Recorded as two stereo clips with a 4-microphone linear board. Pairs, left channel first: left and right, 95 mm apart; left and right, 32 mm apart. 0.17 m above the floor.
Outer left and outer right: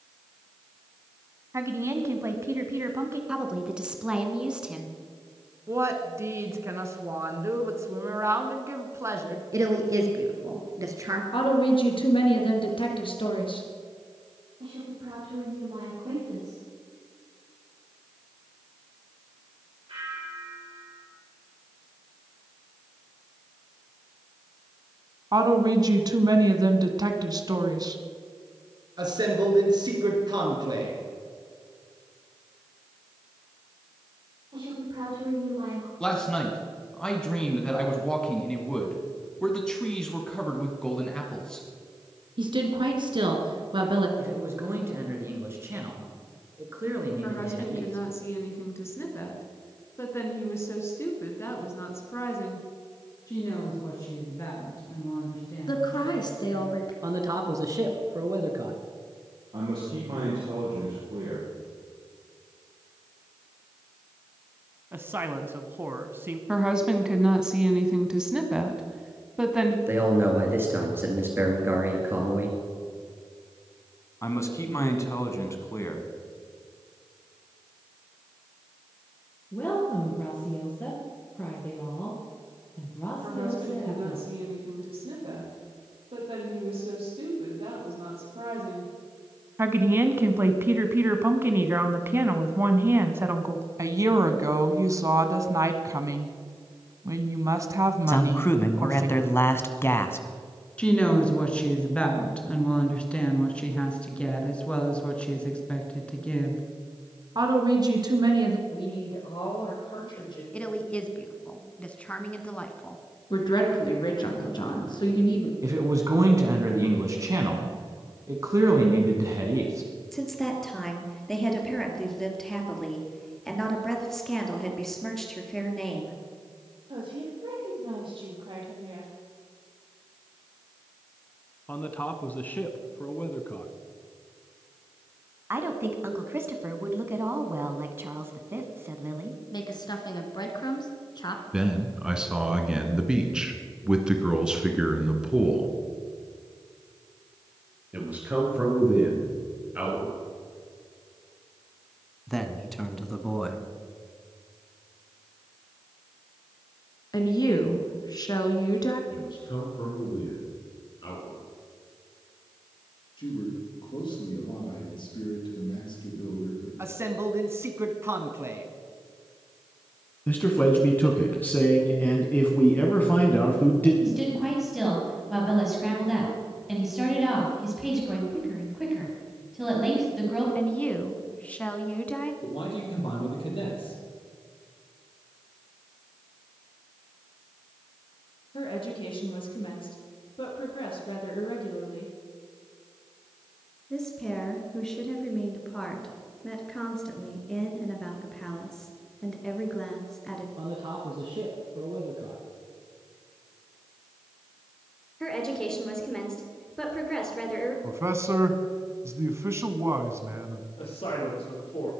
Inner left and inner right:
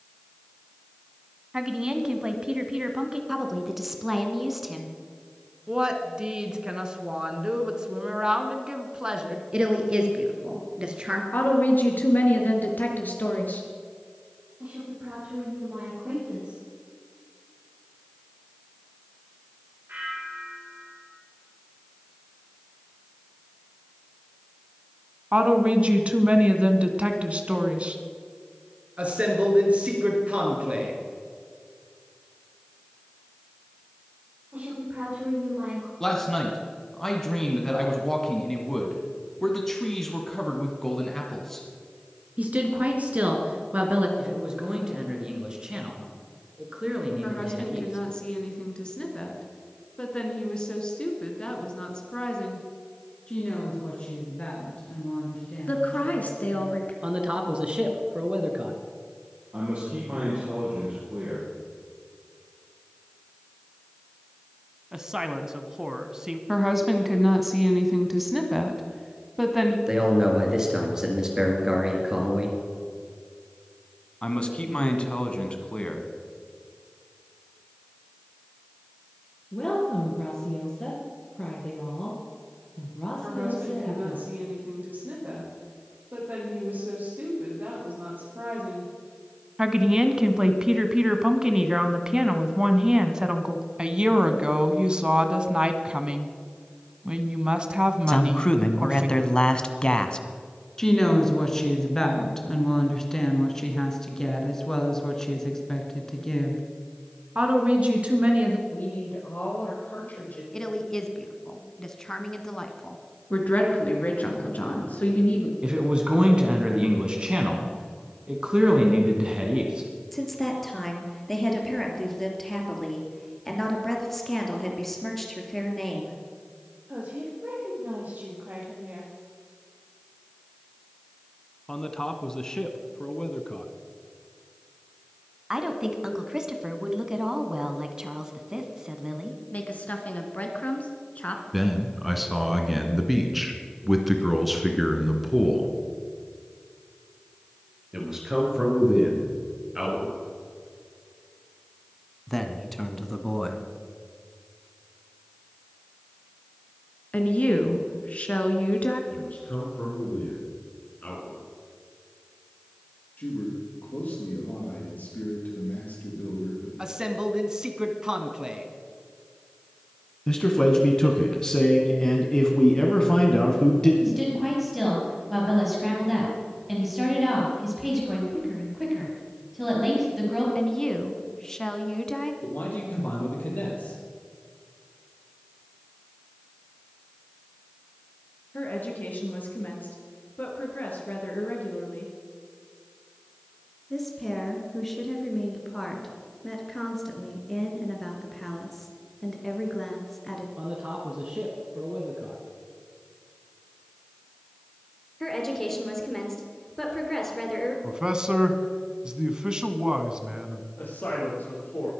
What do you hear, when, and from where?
1.5 s a woman speaking: 30° right (ahead or behind), 1.5 m
3.3 s a woman speaking: 10° right (ahead or behind), 1.8 m
5.7 s a woman speaking: 30° right (ahead or behind), 1.7 m
9.5 s a woman speaking: 35° right (ahead or behind), 2.5 m
11.3 s a woman speaking: 65° left (ahead or behind), 2.5 m
14.6 s a woman speaking: 75° right (ahead or behind), 6 m
19.9 s a bell: 75° right (ahead or behind), 6.5 m
25.3 s a woman speaking: 45° right (ahead or behind), 1.5 m
29.0 s a man speaking: 45° right (ahead or behind), 3 m
34.5 s a woman speaking: 65° right (ahead or behind), 7 m
36.0 s a man speaking: 10° left (ahead or behind), 1.4 m
42.4 s a woman speaking: 55° right (ahead or behind), 2.5 m
44.2 s a man speaking: 25° right (ahead or behind), 3 m
47.2 s a woman speaking: 30° left (ahead or behind), 2.5 m
53.3 s a woman speaking: 40° left (ahead or behind), 2.5 m
55.7 s a woman speaking: 50° left (ahead or behind), 1.7 m
57.0 s a man speaking: 35° right (ahead or behind), 2 m
59.5 s a man speaking: 60° right (ahead or behind), 4 m
64.9 s a man speaking: 25° right (ahead or behind), 1.2 m
66.5 s a woman speaking: 10° right (ahead or behind), 1.0 m
69.9 s a man speaking: 25° right (ahead or behind), 3 m
74.2 s a man speaking: 30° left (ahead or behind), 1.5 m
79.5 s a woman speaking: 25° left (ahead or behind), 2.5 m
83.2 s a woman speaking: 80° right, 7 m
89.6 s a woman speaking: 25° right (ahead or behind), 1.0 m
93.8 s a woman speaking: 35° right (ahead or behind), 1.2 m
98.1 s a man speaking: 25° left (ahead or behind), 1.1 m
100.8 s a woman speaking: 10° left (ahead or behind), 2.5 m
107.3 s a woman speaking: 45° right (ahead or behind), 2.5 m
108.7 s a woman speaking: 60° left (ahead or behind), 5.5 m
110.5 s a woman speaking: 15° left (ahead or behind), 1.5 m
113.3 s a woman speaking: 50° left (ahead or behind), 2.5 m
115.6 s a man speaking: 35° right (ahead or behind), 1.7 m
120.1 s a woman speaking: 5° left (ahead or behind), 3 m
126.9 s a woman speaking: 60° right (ahead or behind), 4.5 m
131.7 s a man speaking: 20° left (ahead or behind), 1.4 m
135.5 s a woman speaking: 25° right (ahead or behind), 1.5 m
139.5 s a woman speaking: 50° left (ahead or behind), 1.9 m
141.5 s a man speaking: 10° right (ahead or behind), 1.8 m
147.9 s a man speaking: 15° right (ahead or behind), 4 m
152.3 s a man speaking: 5° left (ahead or behind), 1.4 m
157.1 s a woman speaking: 45° left (ahead or behind), 1.9 m
159.1 s a man speaking: 55° left (ahead or behind), 5.5 m
163.2 s a man speaking: 55° left (ahead or behind), 4.5 m
166.8 s a man speaking: 25° right (ahead or behind), 1.3 m
170.3 s a man speaking: 20° left (ahead or behind), 1.5 m
174.0 s a woman speaking: 5° right (ahead or behind), 5 m
180.6 s a woman speaking: 15° left (ahead or behind), 1.5 m
182.4 s a man speaking: 65° left (ahead or behind), 4.5 m
188.5 s a woman speaking: 65° left (ahead or behind), 3 m
193.9 s a woman speaking: 5° left (ahead or behind), 3 m
200.6 s a man speaking: 50° right (ahead or behind), 2 m
205.2 s a woman speaking: 5° left (ahead or behind), 3 m
207.8 s a man speaking: 30° right (ahead or behind), 1.2 m
210.8 s a man speaking: 80° left, 5.5 m